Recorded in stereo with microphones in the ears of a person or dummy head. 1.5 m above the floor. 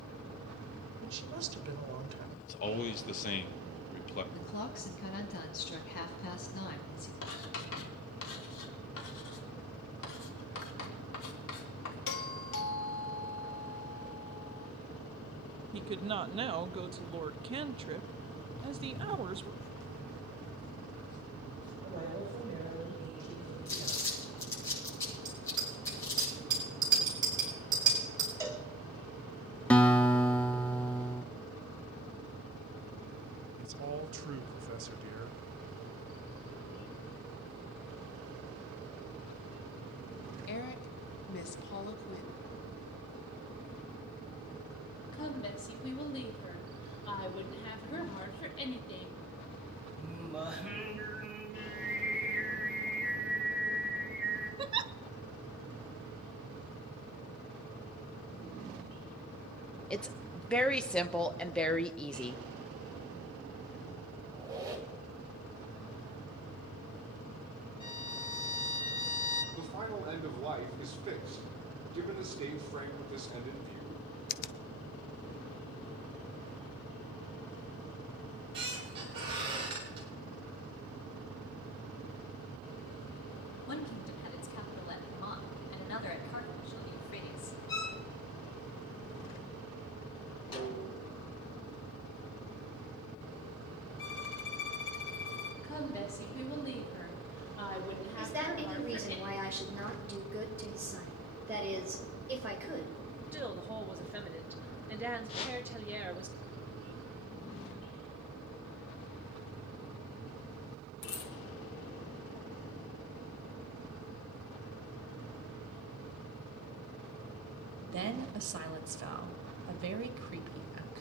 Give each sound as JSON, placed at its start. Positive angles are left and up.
{"t": 1.0, "sound": "a woman speaking", "side_deg": -60, "distance_m": 1.9}
{"t": 2.4, "sound": "a man speaking", "side_deg": 45, "distance_m": 1.3}
{"t": 4.3, "sound": "a woman speaking", "side_deg": 50, "distance_m": 1.8}
{"t": 7.2, "sound": "writing", "side_deg": 75, "distance_m": 3.5}
{"t": 12.1, "sound": "a doorbell", "side_deg": 70, "distance_m": 1.9}
{"t": 15.7, "sound": "a woman speaking", "side_deg": -25, "distance_m": 0.6}
{"t": 18.5, "sound": "footsteps", "side_deg": 35, "distance_m": 2.5}
{"t": 21.8, "sound": "a woman speaking", "side_deg": -35, "distance_m": 6.0}
{"t": 23.6, "sound": "crumpling", "side_deg": 15, "distance_m": 9.5}
{"t": 25.2, "sound": "a bicycle bell", "side_deg": -25, "distance_m": 6.5}
{"t": 28.4, "sound": "a cowbell", "side_deg": -10, "distance_m": 1.5}
{"t": 29.7, "sound": "a guitar", "side_deg": 5, "distance_m": 0.7}
{"t": 33.6, "sound": "a man speaking", "side_deg": -60, "distance_m": 1.2}
{"t": 40.5, "sound": "a woman speaking", "side_deg": 55, "distance_m": 1.7}
{"t": 45.1, "sound": "a woman speaking", "side_deg": 30, "distance_m": 4.0}
{"t": 50.0, "sound": "singing", "side_deg": -5, "distance_m": 3.5}
{"t": 54.6, "sound": "a giggle", "side_deg": -25, "distance_m": 0.6}
{"t": 59.9, "sound": "a woman speaking", "side_deg": 5, "distance_m": 0.9}
{"t": 64.3, "sound": "a squeak", "side_deg": -20, "distance_m": 3.0}
{"t": 67.8, "sound": "a violin", "side_deg": 25, "distance_m": 7.0}
{"t": 69.5, "sound": "a man speaking", "side_deg": -30, "distance_m": 4.0}
{"t": 74.3, "sound": "a finger snap", "side_deg": 50, "distance_m": 0.6}
{"t": 78.2, "sound": "a squeak", "side_deg": -30, "distance_m": 6.0}
{"t": 83.7, "sound": "a woman speaking", "side_deg": 80, "distance_m": 2.5}
{"t": 87.7, "sound": "a violin", "side_deg": 20, "distance_m": 4.0}
{"t": 90.5, "sound": "a snare drum", "side_deg": 25, "distance_m": 4.5}
{"t": 94.0, "sound": "a violin", "side_deg": 60, "distance_m": 2.5}
{"t": 95.6, "sound": "a woman speaking", "side_deg": 15, "distance_m": 9.0}
{"t": 98.2, "sound": "a woman speaking", "side_deg": -10, "distance_m": 5.5}
{"t": 103.3, "sound": "a woman speaking", "side_deg": -10, "distance_m": 2.0}
{"t": 105.3, "sound": "a whoosh", "side_deg": 35, "distance_m": 1.7}
{"t": 111.0, "sound": "a dropped coin", "side_deg": 35, "distance_m": 1.6}
{"t": 117.9, "sound": "a woman speaking", "side_deg": -65, "distance_m": 1.8}